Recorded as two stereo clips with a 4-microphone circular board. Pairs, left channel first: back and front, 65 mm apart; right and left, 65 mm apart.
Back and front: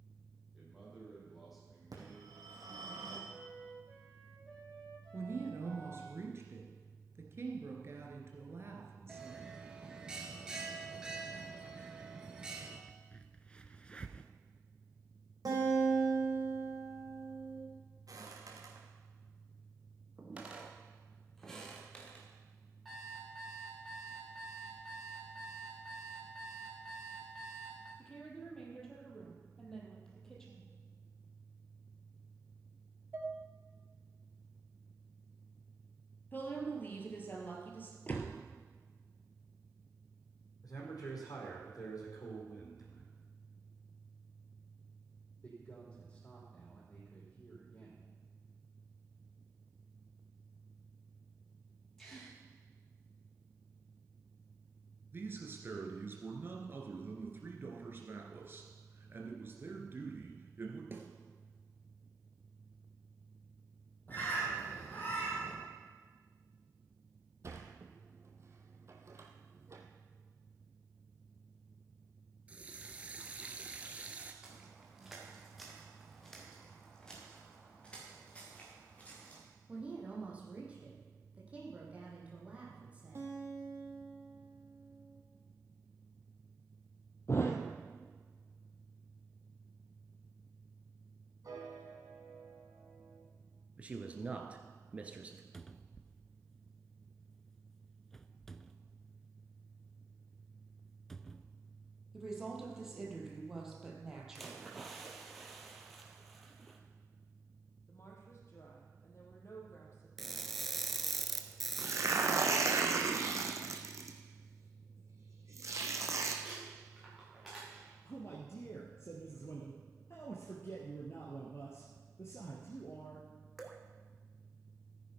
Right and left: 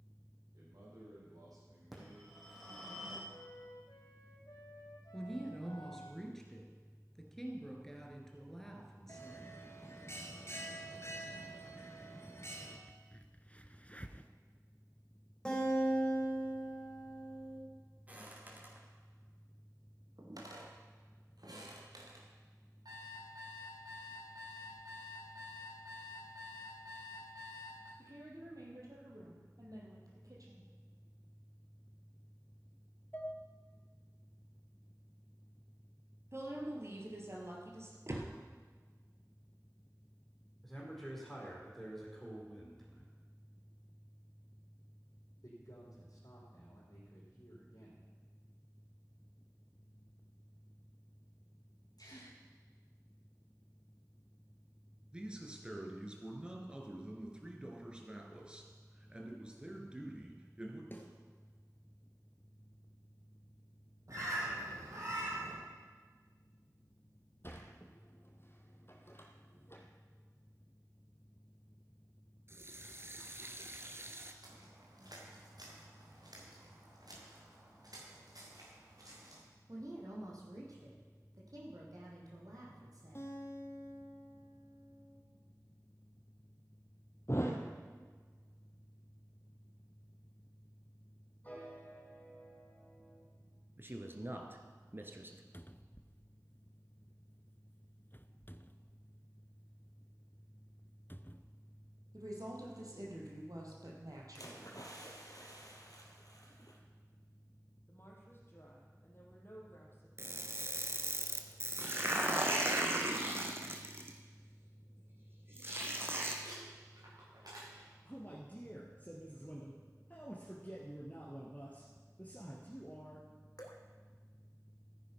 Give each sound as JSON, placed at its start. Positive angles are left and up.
{"t": 0.5, "sound": "a man speaking", "azimuth_deg": 90, "distance_m": 5.5}
{"t": 1.9, "sound": "a phone ringing", "azimuth_deg": 0, "distance_m": 4.0}
{"t": 3.3, "sound": "a flute", "azimuth_deg": -100, "distance_m": 1.8}
{"t": 5.1, "sound": "a woman speaking", "azimuth_deg": -10, "distance_m": 2.0}
{"t": 9.1, "sound": "a bell", "azimuth_deg": -75, "distance_m": 1.5}
{"t": 12.9, "sound": "a crack", "azimuth_deg": -130, "distance_m": 0.7}
{"t": 15.4, "sound": "a guitar", "azimuth_deg": -15, "distance_m": 5.0}
{"t": 18.1, "sound": "footsteps", "azimuth_deg": 20, "distance_m": 4.5}
{"t": 22.9, "sound": "an alarm clock", "azimuth_deg": 90, "distance_m": 5.5}
{"t": 28.0, "sound": "a woman speaking", "azimuth_deg": 100, "distance_m": 4.0}
{"t": 33.1, "sound": "dishes clattering", "azimuth_deg": -40, "distance_m": 1.5}
{"t": 36.3, "sound": "a woman speaking", "azimuth_deg": 125, "distance_m": 3.0}
{"t": 38.1, "sound": "a door slam", "azimuth_deg": 120, "distance_m": 1.4}
{"t": 40.6, "sound": "a man speaking", "azimuth_deg": 180, "distance_m": 4.5}
{"t": 45.4, "sound": "a man speaking", "azimuth_deg": -115, "distance_m": 4.5}
{"t": 52.0, "sound": "a gasp", "azimuth_deg": -100, "distance_m": 3.0}
{"t": 55.1, "sound": "a man speaking", "azimuth_deg": 25, "distance_m": 2.0}
{"t": 60.9, "sound": "a snare drum", "azimuth_deg": -45, "distance_m": 1.6}
{"t": 64.1, "sound": "a bird", "azimuth_deg": 120, "distance_m": 3.5}
{"t": 67.4, "sound": "a sliding door", "azimuth_deg": -40, "distance_m": 1.6}
{"t": 72.5, "sound": "a running tap", "azimuth_deg": 60, "distance_m": 1.2}
{"t": 74.4, "sound": "footsteps", "azimuth_deg": 80, "distance_m": 4.0}
{"t": 79.7, "sound": "a woman speaking", "azimuth_deg": 70, "distance_m": 4.0}
{"t": 83.2, "sound": "a guitar", "azimuth_deg": -45, "distance_m": 2.0}
{"t": 87.3, "sound": "a thud", "azimuth_deg": -135, "distance_m": 1.7}
{"t": 91.4, "sound": "a piano", "azimuth_deg": -25, "distance_m": 4.5}
{"t": 93.8, "sound": "a man speaking", "azimuth_deg": 60, "distance_m": 1.5}
{"t": 95.5, "sound": "a cupboard door", "azimuth_deg": -100, "distance_m": 0.5}
{"t": 102.1, "sound": "a woman speaking", "azimuth_deg": 85, "distance_m": 3.0}
{"t": 104.3, "sound": "a splash", "azimuth_deg": -90, "distance_m": 2.0}
{"t": 107.9, "sound": "a woman speaking", "azimuth_deg": -140, "distance_m": 3.5}
{"t": 110.2, "sound": "crushing", "azimuth_deg": 95, "distance_m": 1.1}
{"t": 111.8, "sound": "tearing paper", "azimuth_deg": 35, "distance_m": 1.7}
{"t": 116.5, "sound": "crumpling", "azimuth_deg": 90, "distance_m": 7.5}
{"t": 118.0, "sound": "a man speaking", "azimuth_deg": -150, "distance_m": 1.8}
{"t": 123.6, "sound": "dripping", "azimuth_deg": -90, "distance_m": 1.8}